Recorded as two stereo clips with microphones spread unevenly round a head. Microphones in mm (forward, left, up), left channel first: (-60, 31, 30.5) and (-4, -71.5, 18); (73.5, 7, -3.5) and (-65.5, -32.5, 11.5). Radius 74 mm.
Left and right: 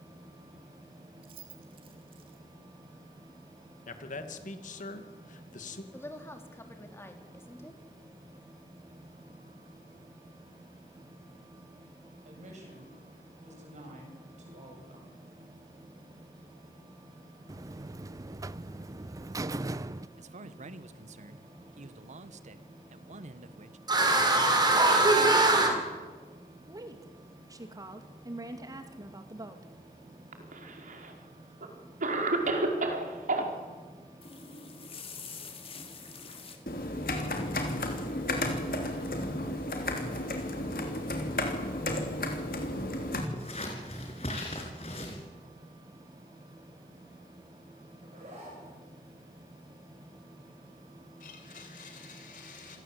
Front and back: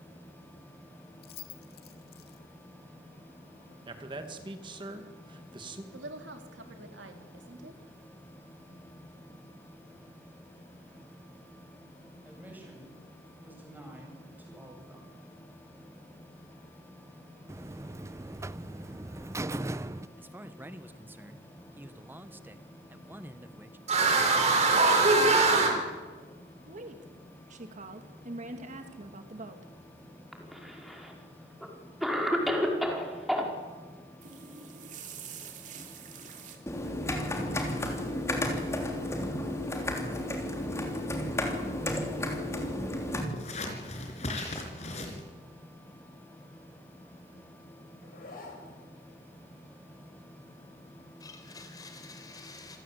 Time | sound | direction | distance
1.2 | keys jangling | 5° right | 1.6 m
3.9 | a man speaking | 135° left | 2.5 m
5.9 | a woman speaking | 170° right | 3.5 m
12.2 | a woman speaking | 85° right | 8.5 m
17.5 | a buzzer | 115° right | 0.6 m
20.2 | a man speaking | 85° right | 1.4 m
23.9 | a scream | 115° right | 6.5 m
26.7 | a woman speaking | 125° right | 2.5 m
30.3 | a cough | 75° right | 5 m
34.2 | a running tap | 155° left | 3 m
36.7 | typing on a keyboard | 90° left | 3 m
43.3 | scissors | 70° left | 4.5 m
48.0 | a zipper | 15° right | 9 m
51.2 | a blender | 85° left | 3 m